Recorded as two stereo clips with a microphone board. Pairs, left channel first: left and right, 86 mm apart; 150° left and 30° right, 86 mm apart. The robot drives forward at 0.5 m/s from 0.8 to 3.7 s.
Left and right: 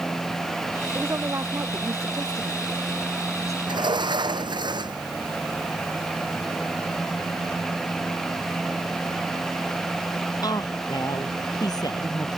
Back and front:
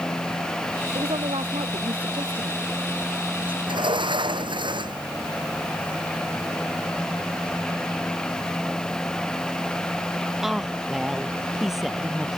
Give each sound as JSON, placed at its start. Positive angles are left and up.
{"t": 0.9, "sound": "a woman speaking", "azimuth_deg": -30}
{"t": 3.7, "sound": "a sliding door", "azimuth_deg": -55}
{"t": 10.4, "sound": "a woman speaking", "azimuth_deg": 55}